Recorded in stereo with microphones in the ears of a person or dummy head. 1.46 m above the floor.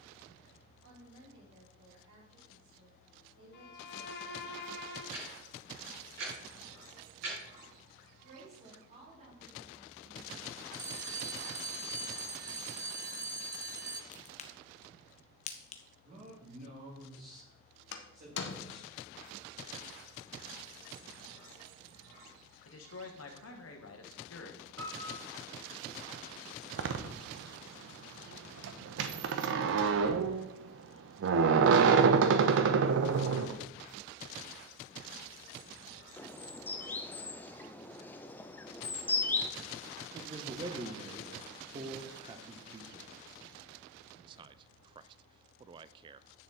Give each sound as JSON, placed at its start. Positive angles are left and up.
{"t": 0.8, "sound": "a woman speaking", "side_deg": -80, "distance_m": 4.5}
{"t": 3.5, "sound": "a violin", "side_deg": 60, "distance_m": 1.7}
{"t": 5.1, "sound": "ticking", "side_deg": -60, "distance_m": 4.5}
{"t": 8.2, "sound": "a woman speaking", "side_deg": -35, "distance_m": 3.5}
{"t": 10.7, "sound": "a bell", "side_deg": -15, "distance_m": 0.8}
{"t": 14.1, "sound": "a crack", "side_deg": 35, "distance_m": 0.6}
{"t": 16.1, "sound": "a man speaking", "side_deg": -40, "distance_m": 3.0}
{"t": 17.9, "sound": "a door slam", "side_deg": 75, "distance_m": 1.1}
{"t": 22.6, "sound": "a man speaking", "side_deg": 75, "distance_m": 1.4}
{"t": 24.8, "sound": "a piano", "side_deg": -85, "distance_m": 5.5}
{"t": 26.7, "sound": "a door slam", "side_deg": -70, "distance_m": 0.8}
{"t": 36.2, "sound": "a bird", "side_deg": 10, "distance_m": 0.5}
{"t": 40.1, "sound": "a man speaking", "side_deg": -25, "distance_m": 1.2}
{"t": 44.2, "sound": "a man speaking", "side_deg": -25, "distance_m": 0.5}